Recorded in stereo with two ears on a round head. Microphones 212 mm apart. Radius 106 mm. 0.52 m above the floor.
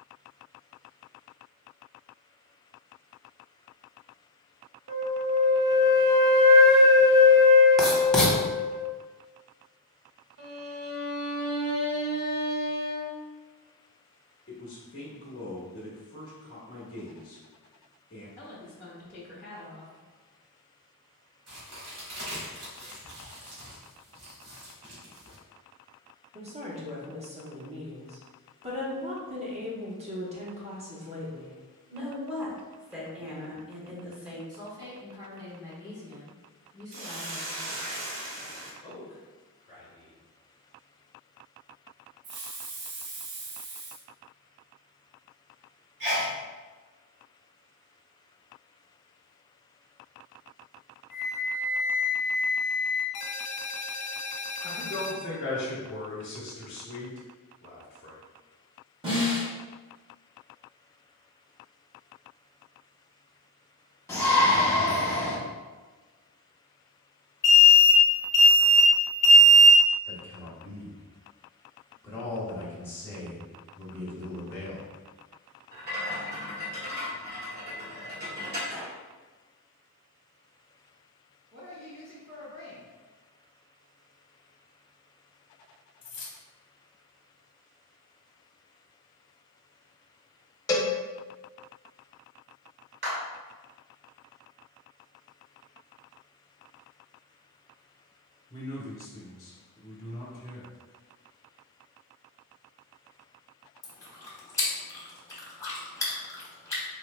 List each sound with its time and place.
4.9 s a flute: 65° right (ahead or behind), 0.8 m
7.8 s writing: 5° left (ahead or behind), 0.8 m
10.4 s a violin: 55° right (ahead or behind), 0.6 m
14.5 s a man speaking: 40° left (ahead or behind), 1.0 m
18.4 s a woman speaking: 5° left (ahead or behind), 0.8 m
21.5 s a crack: 65° right (ahead or behind), 2.0 m
26.4 s a woman speaking: 25° right (ahead or behind), 0.7 m
31.9 s a woman speaking: 5° right (ahead or behind), 1.0 m
34.5 s a woman speaking: 20° right (ahead or behind), 1.7 m
36.9 s a hiss: 55° right (ahead or behind), 0.7 m
38.8 s a man speaking: 25° left (ahead or behind), 1.4 m
42.2 s a hiss: 45° right (ahead or behind), 0.6 m
46.0 s a sneeze: 50° right (ahead or behind), 1.6 m
51.1 s a flute: 40° right (ahead or behind), 1.8 m
53.1 s a ringtone: 75° left (ahead or behind), 0.5 m
54.6 s a man speaking: 40° left (ahead or behind), 1.5 m
59.0 s a snare drum: 20° right (ahead or behind), 1.6 m
64.1 s a shout: 10° left (ahead or behind), 1.0 m
67.4 s an alarm: 20° left (ahead or behind), 1.3 m
70.1 s a man speaking: 10° left (ahead or behind), 1.1 m
75.7 s a rattle: 40° right (ahead or behind), 1.9 m
78.7 s a gunshot: 40° right (ahead or behind), 1.6 m
81.5 s a woman speaking: 25° right (ahead or behind), 0.9 m
86.0 s keys jangling: 35° left (ahead or behind), 1.1 m
90.7 s a cowbell: 15° left (ahead or behind), 0.5 m
93.0 s a clap: 45° right (ahead or behind), 1.3 m
98.5 s a man speaking: 20° left (ahead or behind), 1.7 m
103.8 s chewing: 15° left (ahead or behind), 1.0 m